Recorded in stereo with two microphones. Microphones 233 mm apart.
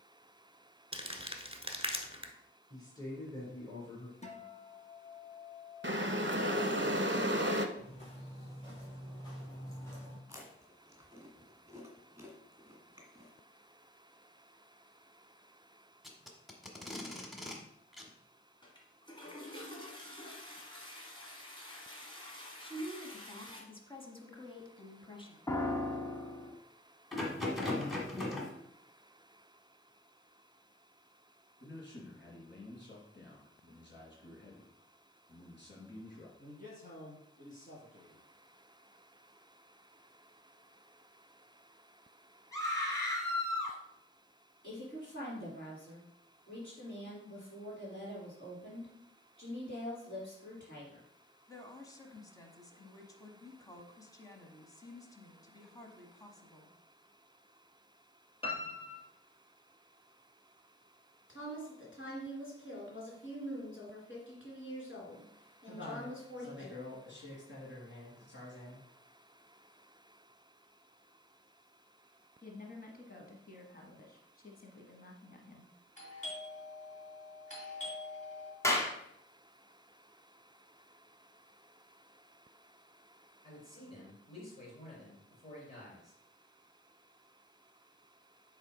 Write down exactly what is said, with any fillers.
He stated that he overheard. She knew that his presence would create an impression. But no sooner had he lain himself down when his eyes grew heavy, and when the sunbeams rubbed. When he gets home, it is suffocating. If he could find the browser, reach the man before the letter was opened, Jimmy Dale's lips grew tighter. There are circumstances in which what we call Christianity seems to me to be hardly possible. Thomas, at the time he was killed, was a few moons over fifty-two years old, and John was forty-two. Said the girl as she extended her hand to Tarzan. He had never meant to go to Fyodor Pavlovich. She had simply been laughing at him. I would see them, leastways one of them, before he dies.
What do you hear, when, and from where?
0.9 s crumpling: 25° right (ahead or behind), 0.8 m
2.7 s a woman speaking: 15° left (ahead or behind), 2.5 m
4.2 s a guitar: 30° left (ahead or behind), 1.1 m
5.8 s boiling: 55° right (ahead or behind), 0.6 m
7.8 s footsteps: 25° left (ahead or behind), 4.5 m; by 10.2 s 10° left (ahead or behind), 3.5 m
10.3 s chewing: 10° right (ahead or behind), 1.6 m
16.0 s tape being pulled: centre (ahead or behind), 1.1 m
18.6 s a toilet flushing: 20° left (ahead or behind), 1.5 m
22.6 s a woman speaking: 20° left (ahead or behind), 1.1 m
25.5 s a piano: 15° left (ahead or behind), 0.6 m
27.1 s a rattle: centre (ahead or behind), 1.4 m
31.6 s a man speaking: 50° left (ahead or behind), 2.5 m
36.4 s a man speaking: 35° left (ahead or behind), 2 m
42.5 s a scream: 15° left (ahead or behind), 2.5 m
44.6 s a woman speaking: 45° left (ahead or behind), 3.5 m
51.5 s a woman speaking: 15° left (ahead or behind), 1.0 m
58.4 s a piano: 25° left (ahead or behind), 1.5 m
61.3 s a woman speaking: 55° left (ahead or behind), 2.5 m
65.7 s a man speaking: 50° left (ahead or behind), 2.5 m
72.4 s a woman speaking: 40° left (ahead or behind), 1.3 m
76.0 s a doorbell: 30° left (ahead or behind), 2.5 m
78.6 s a clap: 10° left (ahead or behind), 1.4 m
83.4 s a man speaking: 30° left (ahead or behind), 3.5 m